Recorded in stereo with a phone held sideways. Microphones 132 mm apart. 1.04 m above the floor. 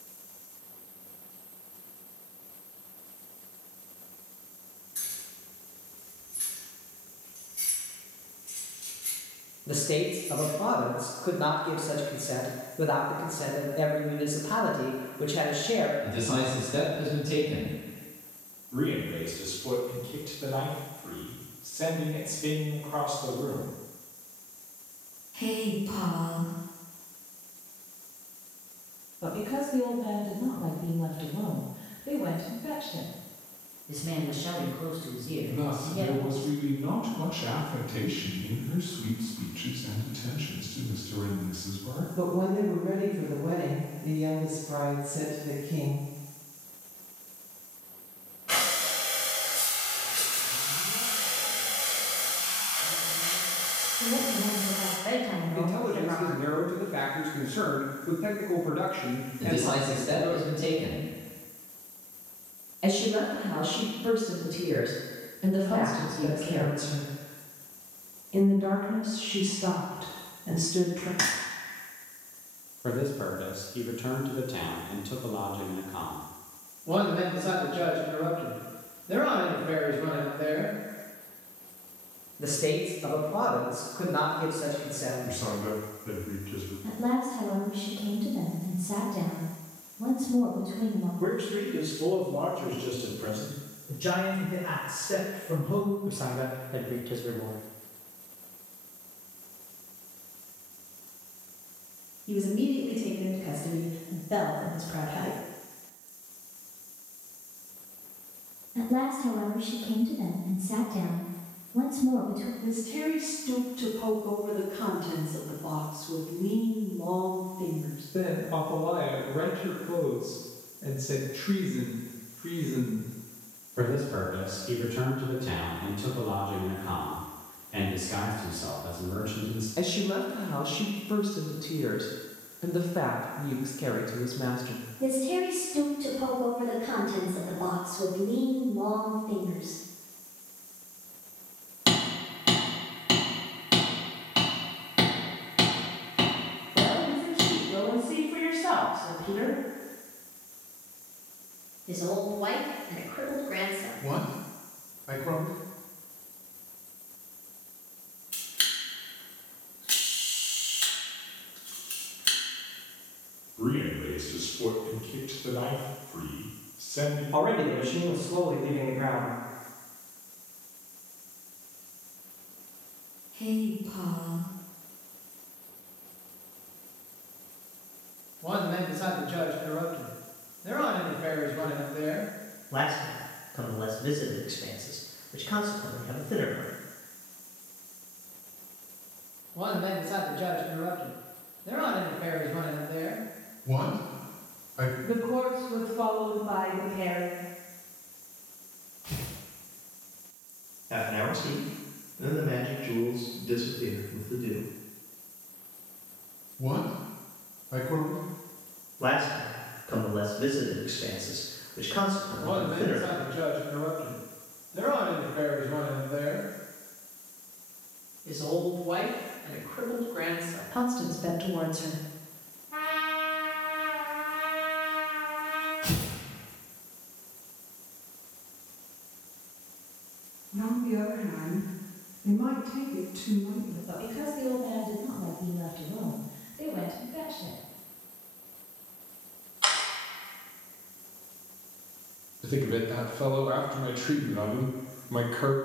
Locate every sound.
5.0 s keys jangling: 55° right (ahead or behind), 1.9 m
9.7 s a man speaking: 40° left (ahead or behind), 0.6 m
16.0 s a man speaking: 55° left (ahead or behind), 1.0 m
18.7 s a man speaking: 35° right (ahead or behind), 1.9 m
25.3 s a woman speaking: 30° left (ahead or behind), 1.0 m
29.2 s a woman speaking: 45° left (ahead or behind), 1.1 m
33.9 s a man speaking: 25° right (ahead or behind), 0.8 m
35.5 s a man speaking: 85° right, 1.5 m
42.1 s a woman speaking: 50° right (ahead or behind), 0.7 m
48.5 s breathing: 5° left (ahead or behind), 0.9 m
54.0 s a woman speaking: 20° left (ahead or behind), 0.7 m
55.5 s a man speaking: 60° left (ahead or behind), 0.6 m
59.4 s a man speaking: 40° right (ahead or behind), 1.7 m
62.8 s a woman speaking: 40° right (ahead or behind), 1.4 m
65.7 s a woman speaking: 35° left (ahead or behind), 1.1 m
68.3 s a woman speaking: 65° right (ahead or behind), 1.0 m
71.2 s frying: 50° left (ahead or behind), 1.4 m
72.8 s a man speaking: 40° left (ahead or behind), 0.5 m
76.9 s a man speaking: 55° right (ahead or behind), 1.7 m
82.4 s a man speaking: 20° left (ahead or behind), 0.7 m
85.2 s a man speaking: 20° right (ahead or behind), 1.5 m
86.8 s a woman speaking: centre (ahead or behind), 0.6 m
91.2 s a man speaking: 50° right (ahead or behind), 0.7 m
93.9 s a man speaking: 75° left (ahead or behind), 1.4 m
96.0 s a man speaking: 30° right (ahead or behind), 0.5 m
102.3 s a woman speaking: 45° left (ahead or behind), 1.4 m
108.8 s a woman speaking: 60° right (ahead or behind), 1.1 m
112.6 s a woman speaking: 60° right (ahead or behind), 1.7 m
118.1 s a woman speaking: 55° left (ahead or behind), 1.0 m
123.8 s a man speaking: 80° right, 1.3 m
129.8 s a woman speaking: 30° left (ahead or behind), 0.5 m
135.0 s a woman speaking: 50° right (ahead or behind), 2.0 m
141.9 s hammering: 30° right (ahead or behind), 1.5 m
146.8 s a woman speaking: 20° left (ahead or behind), 1.0 m
151.9 s a woman speaking: 75° right (ahead or behind), 0.8 m
154.0 s a man speaking: 10° left (ahead or behind), 0.9 m
158.3 s a camera shutter: 10° left (ahead or behind), 0.7 m
163.6 s a man speaking: 60° left (ahead or behind), 1.2 m
167.3 s a man speaking: 50° right (ahead or behind), 0.8 m
173.3 s a woman speaking: 35° right (ahead or behind), 0.7 m
178.4 s a man speaking: centre (ahead or behind), 1.0 m
182.7 s a man speaking: 30° left (ahead or behind), 0.6 m
189.6 s a man speaking: 35° right (ahead or behind), 0.7 m
193.7 s a man speaking: 40° right (ahead or behind), 1.7 m
195.0 s a woman speaking: 25° right (ahead or behind), 1.5 m
199.0 s tearing paper: 60° left (ahead or behind), 1.3 m
200.9 s a man speaking: 70° right (ahead or behind), 1.0 m
206.6 s a man speaking: 25° left (ahead or behind), 0.6 m
209.0 s a man speaking: 15° left (ahead or behind), 1.6 m
212.4 s a man speaking: 50° right (ahead or behind), 1.5 m
218.2 s a woman speaking: 45° right (ahead or behind), 1.7 m
220.7 s a woman speaking: 5° right (ahead or behind), 0.6 m
222.7 s a trumpet: 30° left (ahead or behind), 1.2 m
225.8 s tearing paper: 65° right (ahead or behind), 1.2 m
230.5 s a woman speaking: 65° right (ahead or behind), 1.7 m
233.9 s a woman speaking: 85° right, 1.4 m
239.6 s a camera shutter: 35° right (ahead or behind), 0.5 m
242.4 s a man speaking: 35° right (ahead or behind), 0.5 m